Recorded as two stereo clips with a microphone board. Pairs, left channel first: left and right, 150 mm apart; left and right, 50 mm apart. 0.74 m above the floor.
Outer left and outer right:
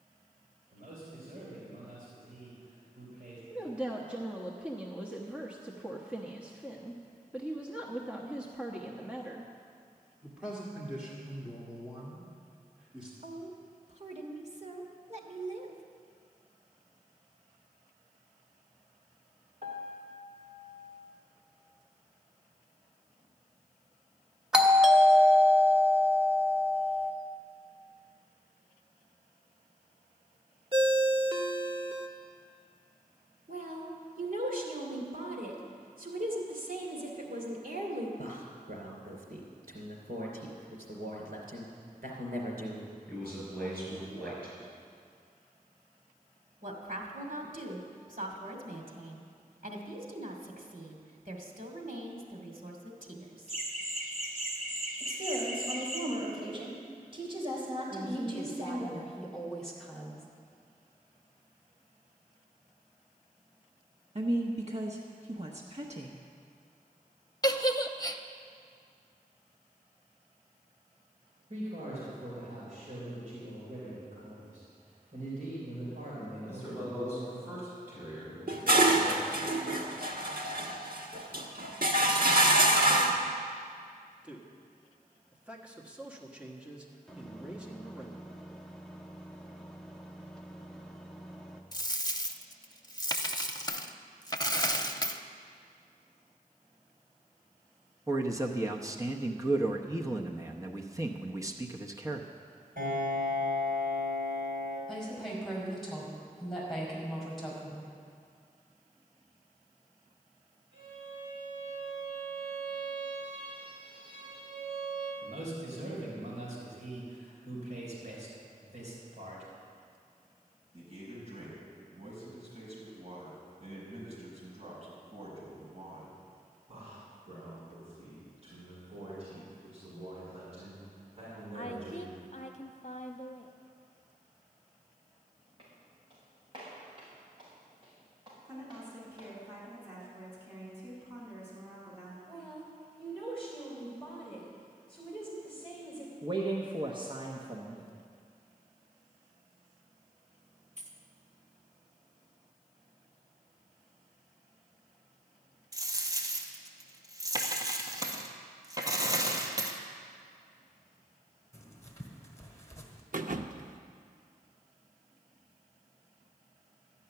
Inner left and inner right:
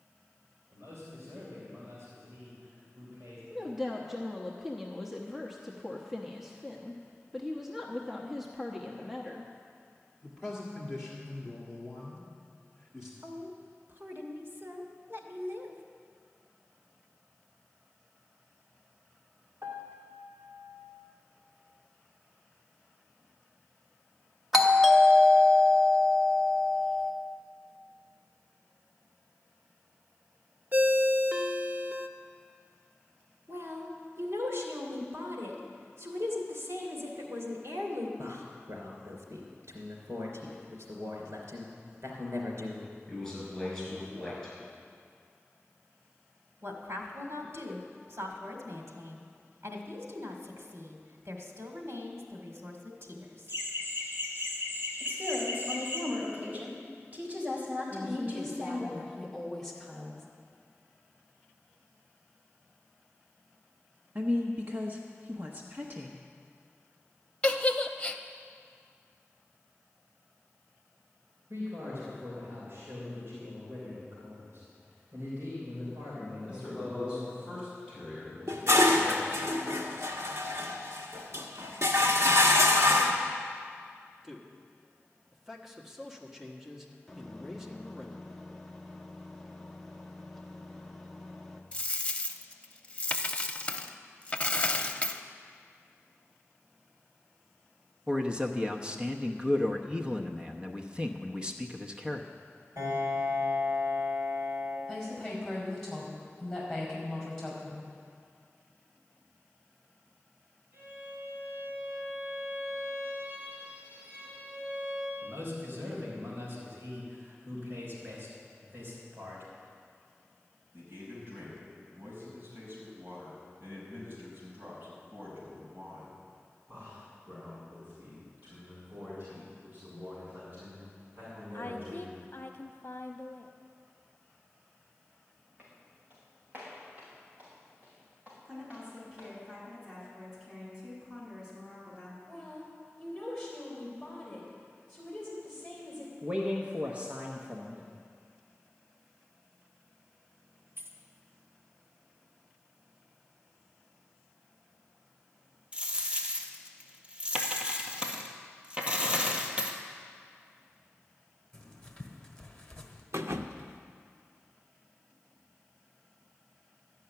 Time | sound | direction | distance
0.7 | a man speaking | 65° right (ahead or behind) | 3.5 m
3.5 | a woman speaking | 5° right (ahead or behind) | 0.9 m
10.2 | a man speaking | 5° right (ahead or behind) | 1.8 m
13.2 | a woman speaking | 50° right (ahead or behind) | 1.4 m
19.6 | a piano | 70° right (ahead or behind) | 1.7 m
24.5 | a doorbell | 5° right (ahead or behind) | 1.0 m
30.7 | a ringtone | 35° right (ahead or behind) | 0.7 m
33.5 | a woman speaking | 70° right (ahead or behind) | 2 m
38.2 | a man speaking | 70° right (ahead or behind) | 3 m
43.1 | a man speaking | 10° left (ahead or behind) | 5.5 m
46.6 | a woman speaking | 70° right (ahead or behind) | 1.9 m
53.5 | laughter | 50° right (ahead or behind) | 4 m
55.0 | a woman speaking | 35° right (ahead or behind) | 3.5 m
57.9 | a woman speaking | 5° left (ahead or behind) | 2.5 m
64.2 | a woman speaking | 45° right (ahead or behind) | 0.9 m
67.4 | a giggle | 25° left (ahead or behind) | 0.6 m
71.5 | a man speaking | 55° right (ahead or behind) | 3.5 m
76.5 | a man speaking | 15° right (ahead or behind) | 4.5 m
78.5 | dishes clattering | 75° right (ahead or behind) | 1.2 m
84.2 | a man speaking | 5° right (ahead or behind) | 1.4 m
87.1 | a microwave | 5° left (ahead or behind) | 0.9 m
91.7 | a dropped coin | 25° left (ahead or behind) | 0.6 m
98.1 | a man speaking | 20° right (ahead or behind) | 0.9 m
102.8 | a piano | 80° right | 3.5 m
104.9 | a woman speaking | centre (ahead or behind) | 5.5 m
110.7 | a violin | 40° right (ahead or behind) | 4 m
115.2 | a man speaking | 50° right (ahead or behind) | 4.5 m
120.7 | a man speaking | 45° right (ahead or behind) | 5.5 m
126.7 | a man speaking | 40° right (ahead or behind) | 6 m
131.5 | a woman speaking | 45° left (ahead or behind) | 0.9 m
135.6 | footsteps | 35° right (ahead or behind) | 4 m
138.4 | a woman speaking | 15° right (ahead or behind) | 5 m
142.3 | a woman speaking | 5° left (ahead or behind) | 3 m
146.2 | a man speaking | 30° right (ahead or behind) | 1.0 m
150.8 | keys jangling | 50° right (ahead or behind) | 1.2 m
155.7 | a dropped coin | 25° right (ahead or behind) | 1.3 m
161.5 | writing | 20° left (ahead or behind) | 1.6 m
163.1 | a thud | 60° right (ahead or behind) | 0.6 m